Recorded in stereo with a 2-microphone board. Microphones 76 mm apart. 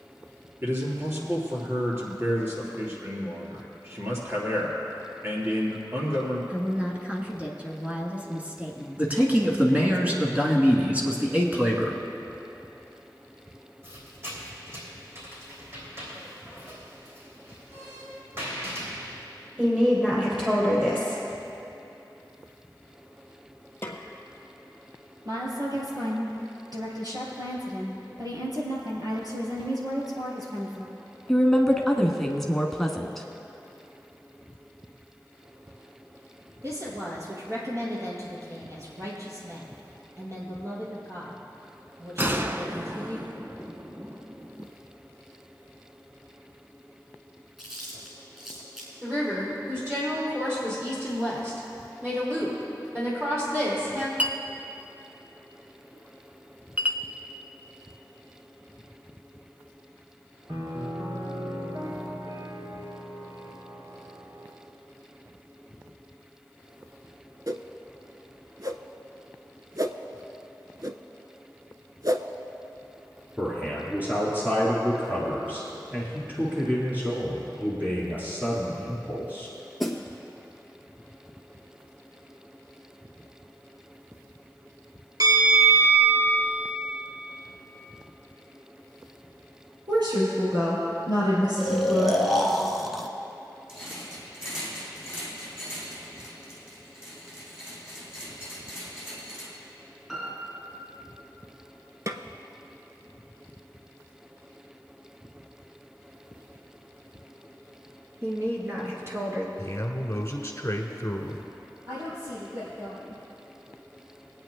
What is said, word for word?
It is impossible for her to bear the suffocation any longer. She must have air, and in ungoverned... I will not contradict your wildest misstatement. The taking of the mayors of Diomedes was the eighth labor. He need not have told her this. Miles saw Gascoigne directed a sharp glance at him, but he answered nothing either to his enemy's words or his friend's. He remembered other things more pleasant. This it was which recommended them to the king as righteous men, and men beloved of God, which they continued. The river, whose general course was east and west, made a loop, and across this had... Her hand was outside of the covers, and he took it in his own, obeying a sudden impulse. Forsooth will go, nodded Missus McClure. He need not have told her. The animal knows it straight through. I don't see the good going.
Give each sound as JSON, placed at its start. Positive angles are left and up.
{"t": 0.6, "sound": "a man speaking", "side_deg": -35, "distance_m": 3.0}
{"t": 6.5, "sound": "a woman speaking", "side_deg": -20, "distance_m": 1.5}
{"t": 9.0, "sound": "a man speaking", "side_deg": -20, "distance_m": 1.6}
{"t": 13.8, "sound": "a squeak", "side_deg": -35, "distance_m": 3.5}
{"t": 19.6, "sound": "a woman speaking", "side_deg": -20, "distance_m": 3.5}
{"t": 23.8, "sound": "a snare drum", "side_deg": 30, "distance_m": 1.5}
{"t": 25.2, "sound": "a woman speaking", "side_deg": -60, "distance_m": 2.5}
{"t": 31.3, "sound": "a woman speaking", "side_deg": 5, "distance_m": 1.1}
{"t": 36.6, "sound": "a woman speaking", "side_deg": -45, "distance_m": 3.0}
{"t": 42.2, "sound": "a gunshot", "side_deg": -30, "distance_m": 0.6}
{"t": 47.6, "sound": "chewing", "side_deg": -10, "distance_m": 3.5}
{"t": 49.0, "sound": "a woman speaking", "side_deg": -30, "distance_m": 4.5}
{"t": 54.2, "sound": "a clink", "side_deg": -20, "distance_m": 0.7}
{"t": 60.5, "sound": "a piano", "side_deg": -70, "distance_m": 3.5}
{"t": 67.5, "sound": "a whoosh", "side_deg": -55, "distance_m": 0.5}
{"t": 73.4, "sound": "a man speaking", "side_deg": -25, "distance_m": 2.5}
{"t": 79.8, "sound": "a snare drum", "side_deg": 0, "distance_m": 1.5}
{"t": 85.2, "sound": "a bell", "side_deg": -60, "distance_m": 3.0}
{"t": 89.9, "sound": "a woman speaking", "side_deg": -70, "distance_m": 3.5}
{"t": 91.6, "sound": "snoring", "side_deg": 0, "distance_m": 1.0}
{"t": 93.7, "sound": "a rattle", "side_deg": -15, "distance_m": 3.5}
{"t": 100.1, "sound": "a piano", "side_deg": -10, "distance_m": 3.5}
{"t": 102.1, "sound": "a snare drum", "side_deg": -45, "distance_m": 0.6}
{"t": 108.2, "sound": "a woman speaking", "side_deg": -35, "distance_m": 2.5}
{"t": 109.6, "sound": "a man speaking", "side_deg": 35, "distance_m": 1.2}
{"t": 111.9, "sound": "a woman speaking", "side_deg": -60, "distance_m": 4.0}